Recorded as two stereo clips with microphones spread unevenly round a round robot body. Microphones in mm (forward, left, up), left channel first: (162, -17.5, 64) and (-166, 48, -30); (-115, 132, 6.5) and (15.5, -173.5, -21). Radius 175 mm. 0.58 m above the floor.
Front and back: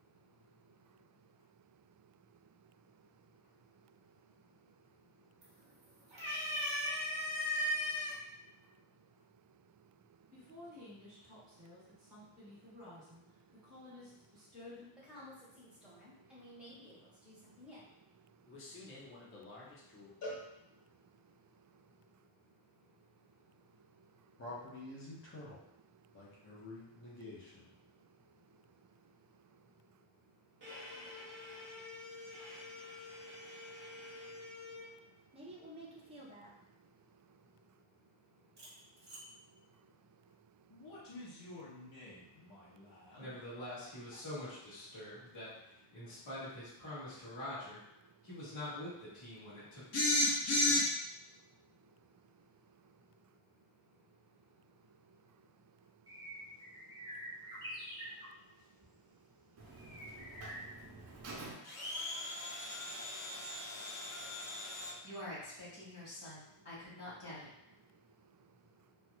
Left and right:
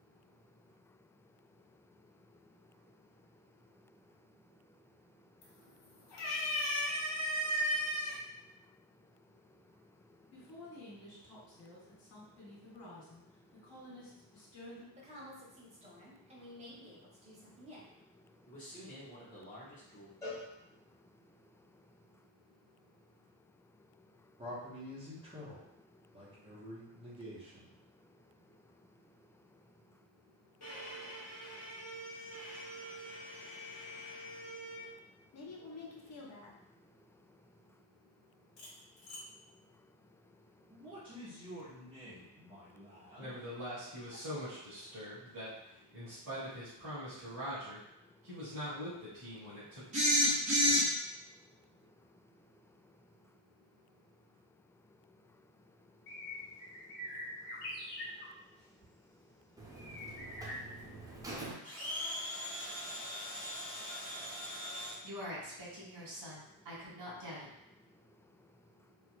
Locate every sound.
5.4 s a cat meowing: 110° left, 1.5 m; by 8.2 s 5° left, 1.0 m
10.3 s a woman speaking: 100° left, 1.8 m
15.0 s a woman speaking: 125° right, 1.0 m
18.5 s a man speaking: 50° left, 0.9 m
20.2 s a cowbell: 30° left, 0.7 m
24.4 s a man speaking: 45° right, 0.9 m
30.6 s a violin: 145° left, 1.4 m
35.3 s a woman speaking: 130° left, 0.7 m
38.6 s cutlery clinking: 110° left, 1.6 m
40.7 s a man speaking: 10° right, 0.8 m
43.2 s a man speaking: 25° right, 1.8 m
49.9 s a phone buzzing: 35° right, 1.0 m
56.1 s a bird: 105° left, 1.3 m
59.6 s a buzzer: 145° right, 0.5 m
61.6 s a blender: 25° left, 1.2 m
65.0 s a woman speaking: 60° right, 1.9 m